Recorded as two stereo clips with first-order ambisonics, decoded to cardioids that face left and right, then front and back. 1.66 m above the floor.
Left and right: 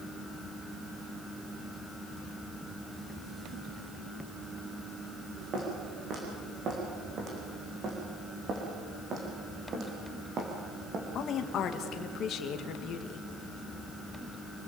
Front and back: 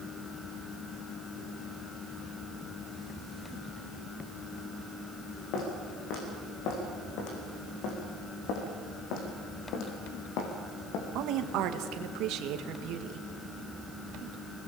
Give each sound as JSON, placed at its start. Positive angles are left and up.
{"t": 5.5, "sound": "footsteps", "azimuth_deg": -35, "distance_m": 7.5}
{"t": 11.2, "sound": "a woman speaking", "azimuth_deg": 145, "distance_m": 2.0}